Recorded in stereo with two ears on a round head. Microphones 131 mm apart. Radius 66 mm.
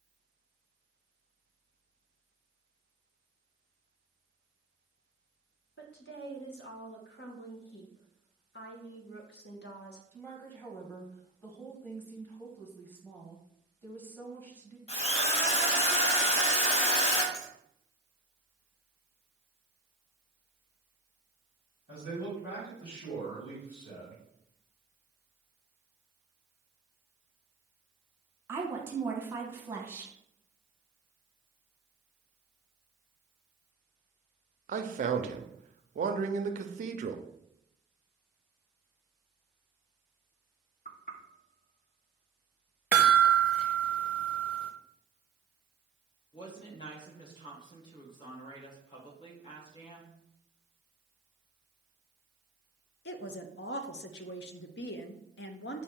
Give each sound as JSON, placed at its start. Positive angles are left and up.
{"t": 5.8, "sound": "a woman speaking", "side_deg": 80, "distance_m": 1.0}
{"t": 10.1, "sound": "a woman speaking", "side_deg": 15, "distance_m": 1.1}
{"t": 14.9, "sound": "a drill", "side_deg": 45, "distance_m": 0.9}
{"t": 17.3, "sound": "a finger snap", "side_deg": 45, "distance_m": 2.5}
{"t": 21.9, "sound": "a man speaking", "side_deg": 60, "distance_m": 3.0}
{"t": 28.5, "sound": "a woman speaking", "side_deg": -15, "distance_m": 0.8}
{"t": 34.7, "sound": "a man speaking", "side_deg": -55, "distance_m": 0.5}
{"t": 40.9, "sound": "knocking", "side_deg": 50, "distance_m": 0.7}
{"t": 42.9, "sound": "a chime", "side_deg": -10, "distance_m": 0.7}
{"t": 46.3, "sound": "a woman speaking", "side_deg": 35, "distance_m": 1.2}
{"t": 53.0, "sound": "a woman speaking", "side_deg": 80, "distance_m": 0.5}